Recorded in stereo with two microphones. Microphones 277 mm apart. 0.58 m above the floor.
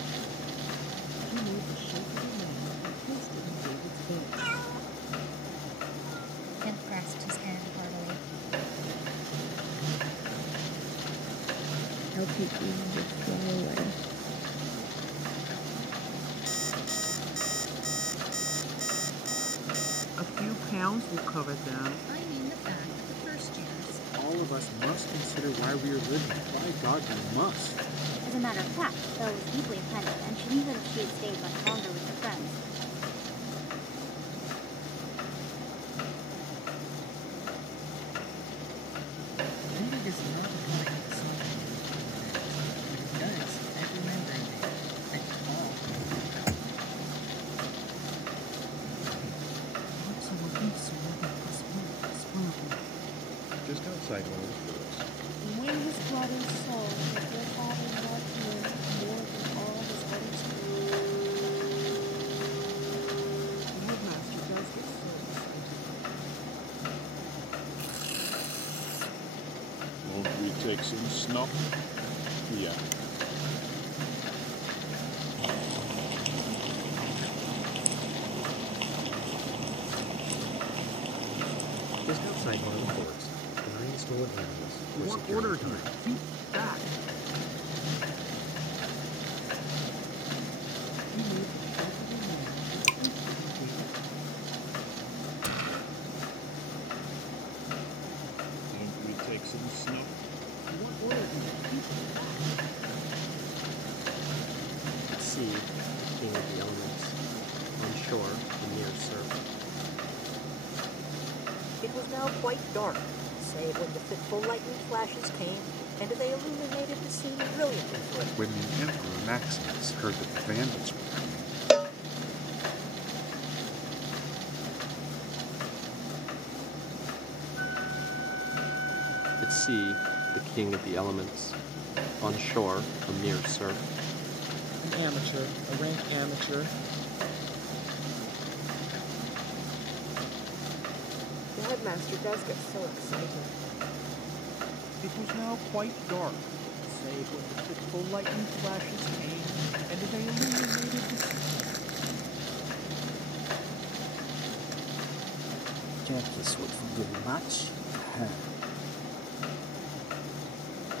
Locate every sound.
1.3 s a woman speaking: 55° left (ahead or behind)
4.4 s a cat meowing: 80° right
6.6 s a woman speaking: 35° right (ahead or behind)
12.2 s a woman speaking: 35° left (ahead or behind)
16.5 s an alarm clock: centre (ahead or behind)
20.2 s a woman speaking: 5° left (ahead or behind)
22.1 s a woman speaking: 35° right (ahead or behind)
24.2 s a man speaking: 45° left (ahead or behind)
28.2 s a woman speaking: 5° left (ahead or behind)
31.7 s a piano: 40° right (ahead or behind)
39.8 s a man speaking: 35° left (ahead or behind)
45.9 s a drawer: 10° right (ahead or behind)
50.0 s a woman speaking: 70° left (ahead or behind)
53.6 s a man speaking: 5° right (ahead or behind)
55.4 s a woman speaking: 25° left (ahead or behind)
60.5 s a violin: 50° left (ahead or behind)
63.8 s a woman speaking: 75° left (ahead or behind)
67.8 s tearing paper: 80° left
70.0 s a man speaking: 20° left (ahead or behind)
72.9 s a finger snap: 25° left (ahead or behind)
75.4 s frying: 20° right (ahead or behind)
82.0 s a man speaking: 60° left (ahead or behind)
85.0 s a man speaking: 10° right (ahead or behind)
91.1 s a woman speaking: 85° left
92.8 s dripping: 25° left (ahead or behind)
95.4 s a gunshot: 65° right (ahead or behind)
98.7 s a man speaking: 80° left
100.7 s a man speaking: 65° left (ahead or behind)
105.1 s a man speaking: 55° left (ahead or behind)
111.8 s a man speaking: 10° left (ahead or behind)
118.4 s a man speaking: 5° left (ahead or behind)
121.7 s a cowbell: centre (ahead or behind)
127.6 s a flute: 55° left (ahead or behind)
129.4 s a man speaking: 5° left (ahead or behind)
134.8 s a man speaking: 15° right (ahead or behind)
141.6 s a woman speaking: 10° left (ahead or behind)
145.0 s a man speaking: 10° right (ahead or behind)
150.4 s crumpling: 40° right (ahead or behind)
156.1 s a man speaking: 15° left (ahead or behind)